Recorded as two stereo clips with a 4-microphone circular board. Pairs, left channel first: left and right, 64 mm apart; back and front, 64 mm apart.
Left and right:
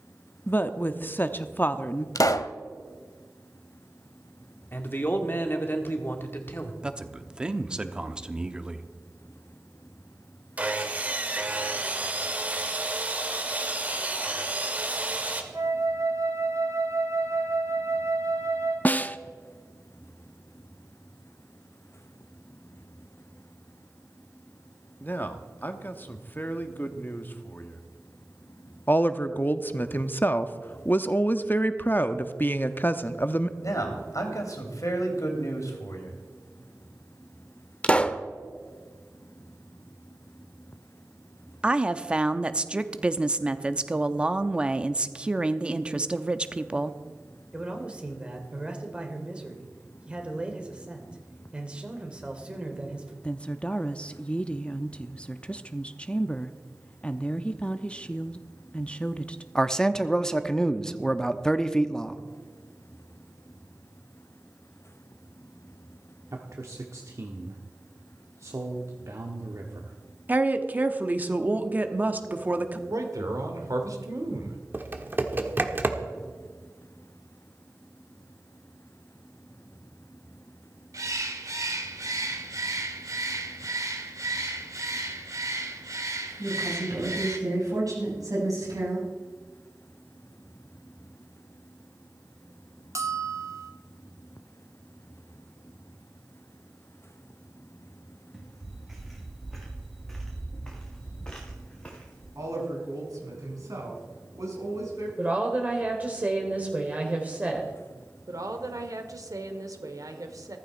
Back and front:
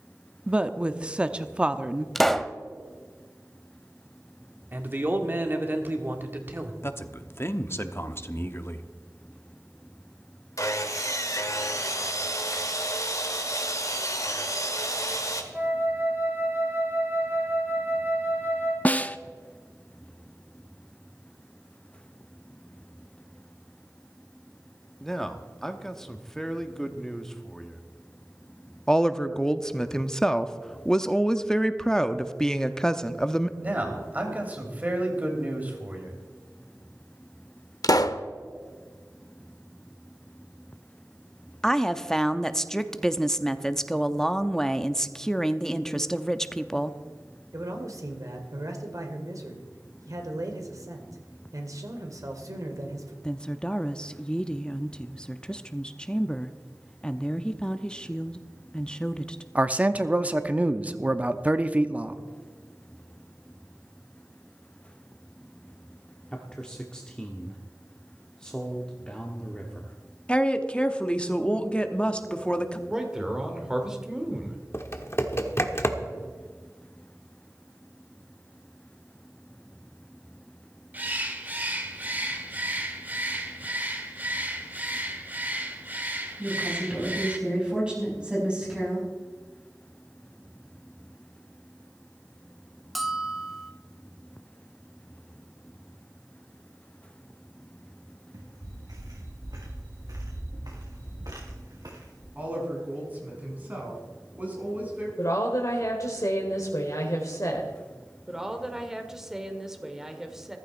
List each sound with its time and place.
0.5 s a woman speaking: 60° left, 0.7 m
2.1 s a pop: 95° left, 0.6 m
4.7 s a man speaking: 45° left, 1.8 m
6.8 s a man speaking: 160° right, 0.9 m
10.6 s sawing: 155° right, 1.5 m
15.5 s a flute: 60° right, 6 m
18.9 s a snare drum: 135° left, 0.5 m
25.0 s a man speaking: 105° left, 1.1 m
28.9 s a woman speaking: 105° left, 0.6 m
33.6 s a man speaking: 65° left, 3 m
37.8 s a pop: 165° left, 0.7 m
41.6 s a woman speaking: 115° right, 0.6 m
47.5 s a man speaking: 15° right, 2.5 m
53.2 s a woman speaking: 130° left, 0.6 m
59.5 s a man speaking: 25° left, 0.7 m
66.3 s a man speaking: 105° right, 1.3 m
70.3 s a woman speaking: 120° right, 1.0 m
72.9 s a man speaking: 80° right, 2.5 m
74.7 s typing on a keyboard: 140° right, 1.2 m
80.9 s a bird: 60° right, 1.6 m
86.4 s a woman speaking: 75° right, 5.5 m
93.0 s a bell: 90° right, 1.2 m
98.3 s footsteps: 5° right, 6 m; by 102.2 s 20° left, 5.5 m
102.3 s a woman speaking: 65° right, 5.5 m
105.2 s a woman speaking: 155° right, 2.0 m
108.3 s a woman speaking: 80° right, 1.8 m